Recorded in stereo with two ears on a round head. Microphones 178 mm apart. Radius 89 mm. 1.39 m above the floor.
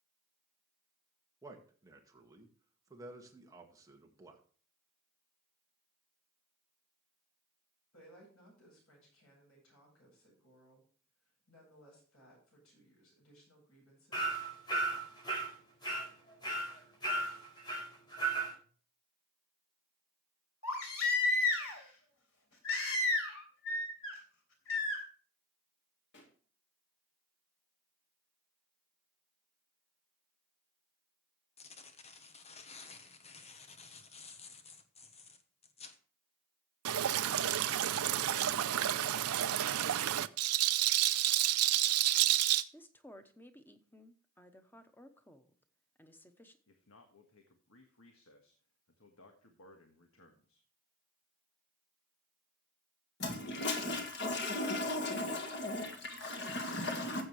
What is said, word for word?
White, naturally, for that is the opposite of black. said Goro, nonetheless fat for two years. Additional grievances. May be eaten either hot or cold and is sufficient. If not, we'll take a brief recess until Doctor Barden returns.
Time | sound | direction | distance
1.4 | a man speaking | 20° right (ahead or behind) | 2.0 m
7.9 | a woman speaking | 75° left (ahead or behind) | 9 m
14.1 | hammering | 20° left (ahead or behind) | 4.5 m
20.6 | a baby crying | 75° left (ahead or behind) | 3.5 m
26.1 | a pop | 60° left (ahead or behind) | 2.5 m
31.6 | tearing paper | 35° left (ahead or behind) | 1.1 m
36.9 | dripping | 85° right | 0.6 m
40.4 | a rattle | 80° right | 0.7 m
42.7 | a woman speaking | 10° left (ahead or behind) | 1.0 m
46.7 | a man speaking | 80° left | 1.6 m
53.2 | a toilet flushing | 55° left (ahead or behind) | 1.8 m